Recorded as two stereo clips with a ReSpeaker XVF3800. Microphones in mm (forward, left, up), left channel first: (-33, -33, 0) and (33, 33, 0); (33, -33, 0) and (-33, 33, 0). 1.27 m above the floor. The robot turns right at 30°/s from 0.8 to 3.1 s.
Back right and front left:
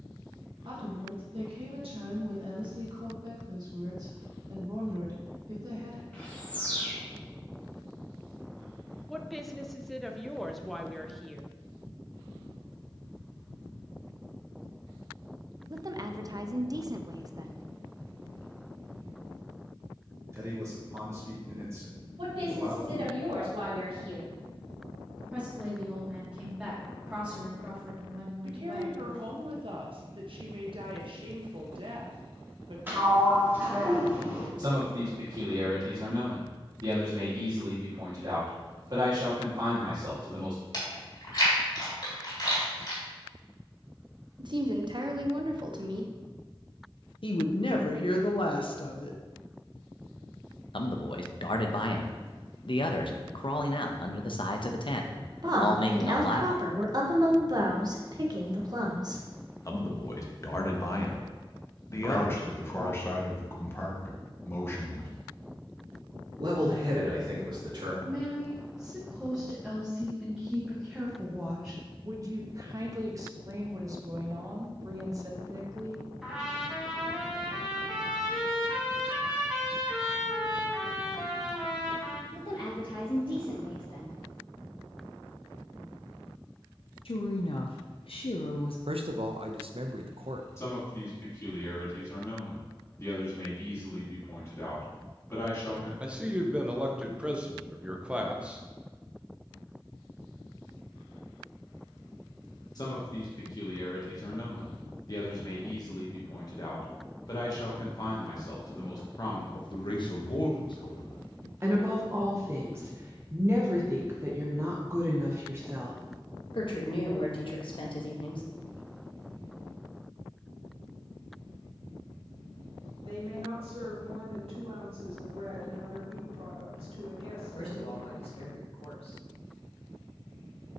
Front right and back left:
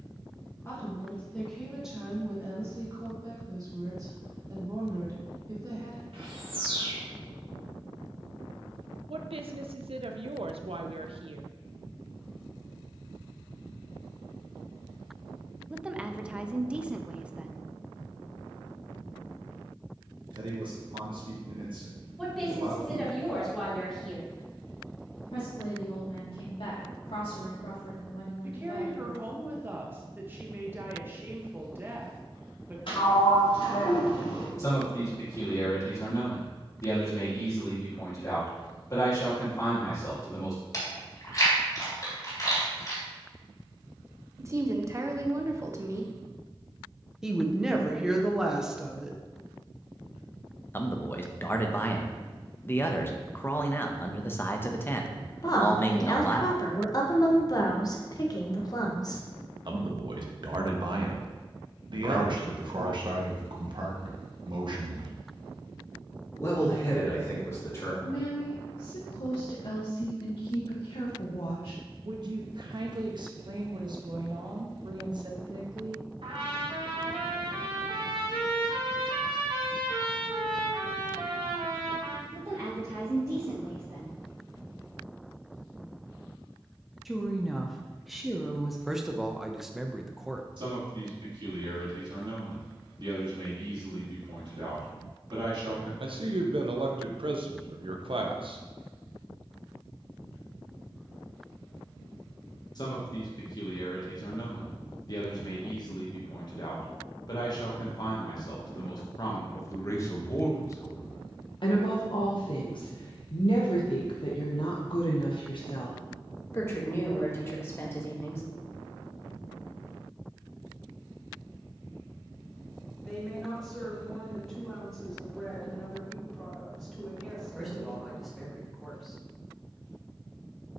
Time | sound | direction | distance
0.7 | a woman speaking | 20° left | 1.8 m
6.1 | a bird | 150° left | 2 m
9.1 | a woman speaking | 135° left | 0.6 m
15.7 | a woman speaking | 60° left | 0.5 m
20.3 | a man speaking | 105° left | 1.1 m
22.2 | a woman speaking | 40° left | 3 m
25.3 | a woman speaking | 35° right | 3 m
28.4 | a woman speaking | 65° left | 1.4 m
32.9 | a sliding door | 25° right | 1.6 m
34.6 | a man speaking | 5° left | 2 m
40.7 | chewing | 95° right | 2.5 m
44.4 | a woman speaking | 80° left | 0.9 m
47.2 | a woman speaking | 140° right | 0.9 m
50.7 | a man speaking | 110° right | 0.8 m
55.4 | a woman speaking | straight ahead | 1.2 m
59.6 | a man speaking | 170° left | 1.1 m
61.9 | a man speaking | 160° left | 1.3 m
66.4 | a man speaking | 15° left | 2.5 m
68.0 | a woman speaking | 40° right | 1.5 m
72.0 | a woman speaking | 95° left | 1.2 m
76.2 | a trumpet | 135° left | 2.5 m
82.3 | a woman speaking | 165° right | 3 m
87.0 | a woman speaking | 135° right | 0.6 m
88.9 | a man speaking | 50° left | 0.7 m
90.6 | a man speaking | 165° left | 3 m
96.0 | a man speaking | 120° left | 0.9 m
102.8 | a man speaking | 90° right | 1.0 m
109.5 | a man speaking | 100° right | 1.2 m
111.6 | a woman speaking | 20° right | 0.9 m
116.5 | a woman speaking | 110° right | 1.4 m
123.0 | a woman speaking | 45° left | 3 m
127.5 | a man speaking | 135° right | 1.5 m